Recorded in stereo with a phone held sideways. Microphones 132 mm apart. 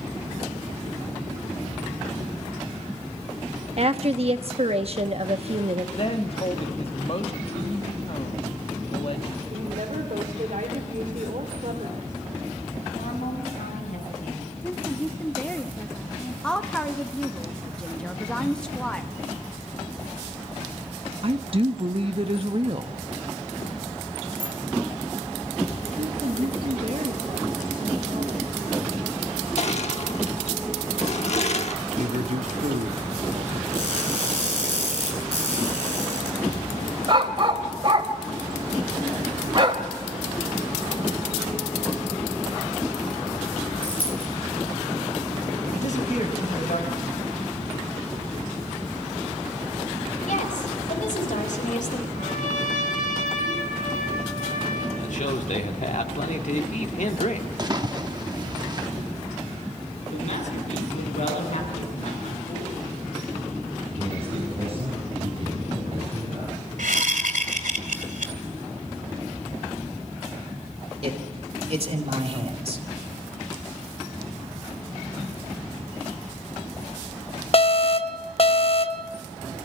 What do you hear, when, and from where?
3.8 s a woman speaking: 50° right (ahead or behind), 0.9 m
6.0 s a woman speaking: 45° left (ahead or behind), 1.3 m
9.5 s a woman speaking: 55° right (ahead or behind), 2 m
12.9 s a woman speaking: 85° left, 6 m
14.6 s a woman speaking: 10° left (ahead or behind), 0.6 m
16.4 s a woman speaking: 5° left (ahead or behind), 0.8 m
21.2 s a woman speaking: 45° right (ahead or behind), 0.6 m
24.4 s a bicycle bell: 35° left (ahead or behind), 2.5 m
25.9 s a woman speaking: 50° right (ahead or behind), 0.7 m
29.6 s crushing: 55° left (ahead or behind), 1.0 m
32.0 s a man speaking: 60° right (ahead or behind), 1.1 m
33.7 s crushing: 45° left (ahead or behind), 9 m
37.1 s a dog barking: 35° right (ahead or behind), 1.7 m
43.8 s a dropped coin: 40° left (ahead or behind), 7 m
45.7 s a man speaking: 70° left (ahead or behind), 4 m
50.2 s a woman speaking: 80° left, 4 m
52.1 s a trumpet: 80° left, 7.5 m
55.0 s a man speaking: 65° left (ahead or behind), 1.6 m
57.6 s a splash: 30° right (ahead or behind), 1.0 m
60.1 s a man speaking: 60° left (ahead or behind), 7 m
63.9 s a man speaking: 50° right (ahead or behind), 6.5 m
66.8 s a whoosh: 80° right, 2.5 m
71.0 s a man speaking: 50° right (ahead or behind), 2.5 m
77.5 s an alarm: 50° left (ahead or behind), 0.6 m